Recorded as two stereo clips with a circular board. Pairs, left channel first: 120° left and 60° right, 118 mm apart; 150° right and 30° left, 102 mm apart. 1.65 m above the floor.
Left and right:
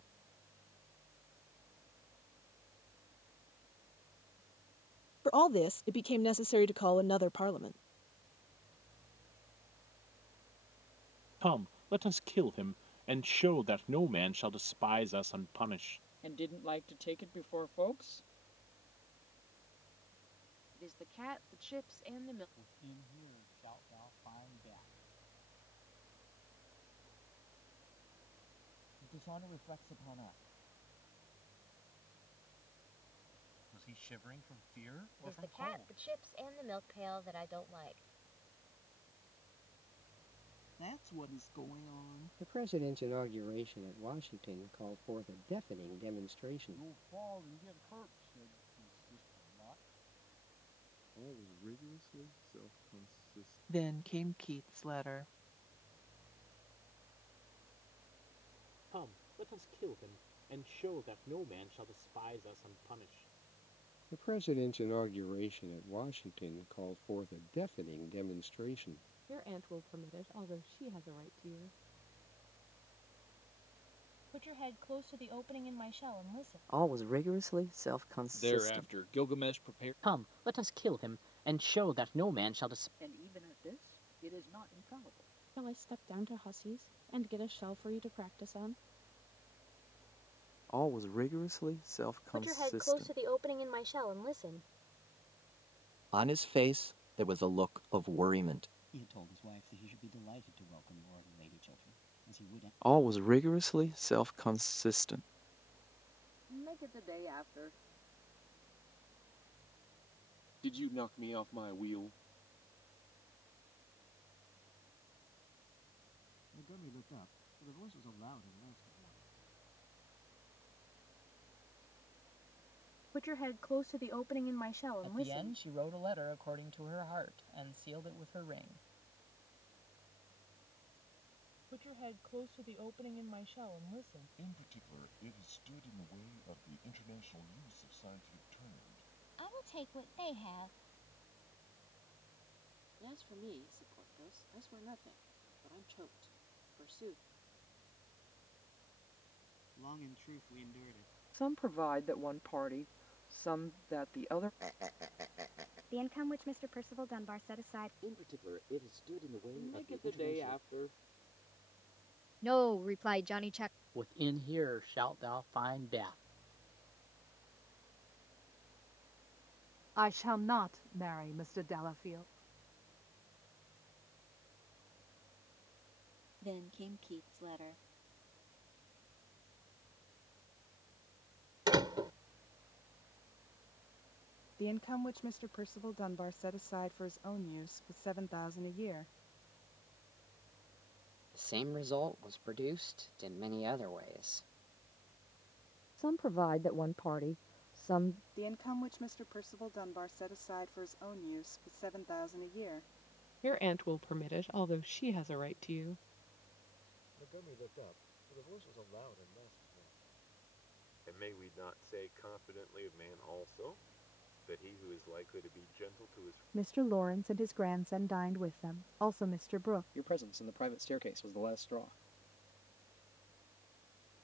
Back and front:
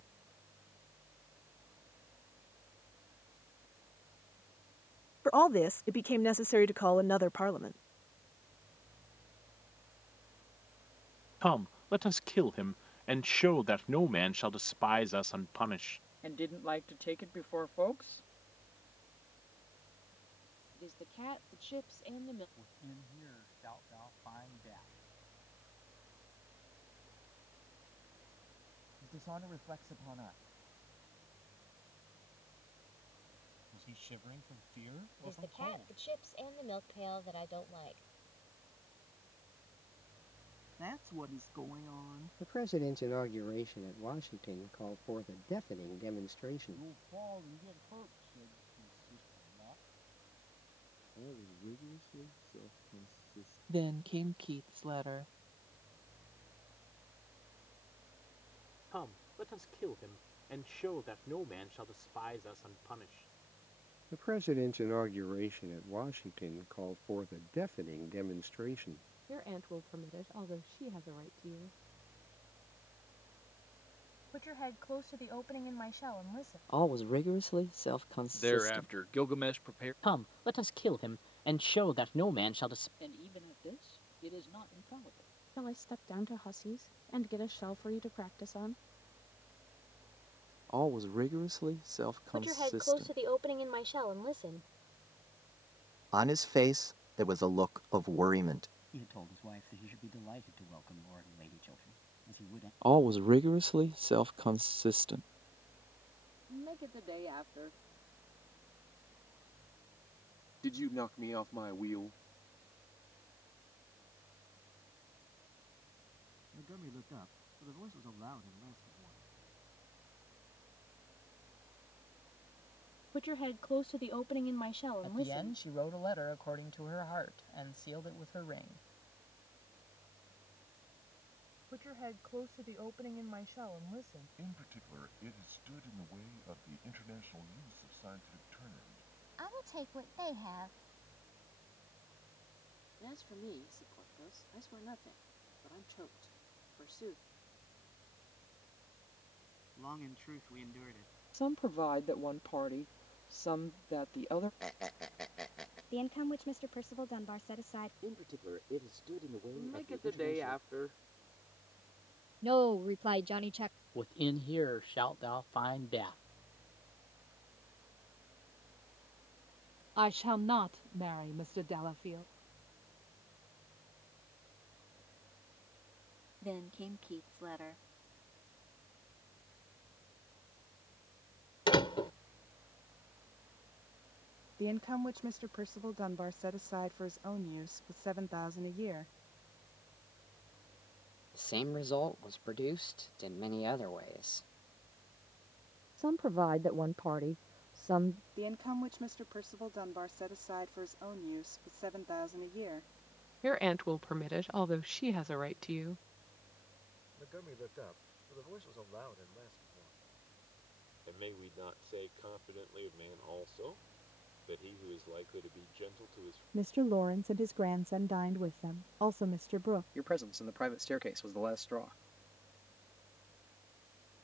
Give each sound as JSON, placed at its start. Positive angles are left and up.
{"t": 5.2, "sound": "a woman speaking", "azimuth_deg": 145}
{"t": 11.4, "sound": "a man speaking", "azimuth_deg": -65}
{"t": 16.2, "sound": "a woman speaking", "azimuth_deg": 140}
{"t": 20.8, "sound": "a woman speaking", "azimuth_deg": -145}
{"t": 22.6, "sound": "a man speaking", "azimuth_deg": 145}
{"t": 29.0, "sound": "a man speaking", "azimuth_deg": 90}
{"t": 33.7, "sound": "a man speaking", "azimuth_deg": 40}
{"t": 35.2, "sound": "a woman speaking", "azimuth_deg": -140}
{"t": 40.8, "sound": "a woman speaking", "azimuth_deg": 100}
{"t": 42.4, "sound": "a man speaking", "azimuth_deg": -95}
{"t": 46.7, "sound": "a man speaking", "azimuth_deg": 20}
{"t": 51.1, "sound": "a man speaking", "azimuth_deg": -155}
{"t": 53.7, "sound": "a woman speaking", "azimuth_deg": 40}
{"t": 58.9, "sound": "a man speaking", "azimuth_deg": -65}
{"t": 64.1, "sound": "a man speaking", "azimuth_deg": 95}
{"t": 69.3, "sound": "a woman speaking", "azimuth_deg": -15}
{"t": 74.3, "sound": "a woman speaking", "azimuth_deg": -90}
{"t": 76.7, "sound": "a man speaking", "azimuth_deg": -125}
{"t": 78.3, "sound": "a man speaking", "azimuth_deg": 135}
{"t": 80.0, "sound": "a man speaking", "azimuth_deg": -110}
{"t": 83.0, "sound": "a man speaking", "azimuth_deg": -125}
{"t": 85.6, "sound": "a woman speaking", "azimuth_deg": -100}
{"t": 90.7, "sound": "a man speaking", "azimuth_deg": 65}
{"t": 92.3, "sound": "a woman speaking", "azimuth_deg": -5}
{"t": 96.1, "sound": "a man speaking", "azimuth_deg": -25}
{"t": 98.9, "sound": "a man speaking", "azimuth_deg": 140}
{"t": 102.8, "sound": "a man speaking", "azimuth_deg": 35}
{"t": 106.5, "sound": "a woman speaking", "azimuth_deg": -5}
{"t": 110.6, "sound": "a man speaking", "azimuth_deg": 160}
{"t": 116.5, "sound": "a man speaking", "azimuth_deg": 90}
{"t": 123.1, "sound": "a woman speaking", "azimuth_deg": -175}
{"t": 125.0, "sound": "a man speaking", "azimuth_deg": -105}
{"t": 131.7, "sound": "a woman speaking", "azimuth_deg": -30}
{"t": 134.4, "sound": "a man speaking", "azimuth_deg": 100}
{"t": 139.4, "sound": "a woman speaking", "azimuth_deg": 85}
{"t": 143.0, "sound": "a woman speaking", "azimuth_deg": -100}
{"t": 149.8, "sound": "a man speaking", "azimuth_deg": 130}
{"t": 151.3, "sound": "a woman speaking", "azimuth_deg": -165}
{"t": 154.6, "sound": "a squeak", "azimuth_deg": -70}
{"t": 155.9, "sound": "a woman speaking", "azimuth_deg": -135}
{"t": 158.0, "sound": "a man speaking", "azimuth_deg": -10}
{"t": 159.6, "sound": "a woman speaking", "azimuth_deg": 110}
{"t": 162.4, "sound": "a woman speaking", "azimuth_deg": 25}
{"t": 163.9, "sound": "a man speaking", "azimuth_deg": -110}
{"t": 170.0, "sound": "a woman speaking", "azimuth_deg": 5}
{"t": 176.4, "sound": "a woman speaking", "azimuth_deg": -45}
{"t": 181.7, "sound": "a door slam", "azimuth_deg": -110}
{"t": 184.6, "sound": "a woman speaking", "azimuth_deg": 75}
{"t": 191.3, "sound": "a man speaking", "azimuth_deg": -105}
{"t": 196.0, "sound": "a woman speaking", "azimuth_deg": 70}
{"t": 198.4, "sound": "a woman speaking", "azimuth_deg": 70}
{"t": 203.4, "sound": "a woman speaking", "azimuth_deg": 115}
{"t": 207.2, "sound": "a man speaking", "azimuth_deg": 120}
{"t": 211.1, "sound": "a man speaking", "azimuth_deg": 50}
{"t": 216.5, "sound": "a woman speaking", "azimuth_deg": 20}
{"t": 219.9, "sound": "a man speaking", "azimuth_deg": 115}